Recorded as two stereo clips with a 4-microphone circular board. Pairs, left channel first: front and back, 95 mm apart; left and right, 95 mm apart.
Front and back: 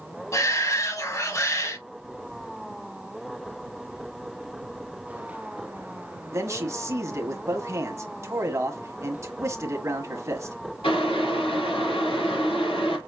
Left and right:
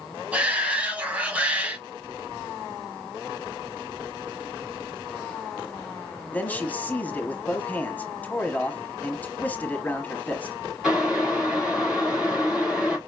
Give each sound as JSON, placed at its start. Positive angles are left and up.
{"t": 0.3, "sound": "a shout", "azimuth_deg": -25, "distance_m": 1.4}
{"t": 6.3, "sound": "a man speaking", "azimuth_deg": 150, "distance_m": 1.1}
{"t": 10.8, "sound": "boiling", "azimuth_deg": -10, "distance_m": 3.0}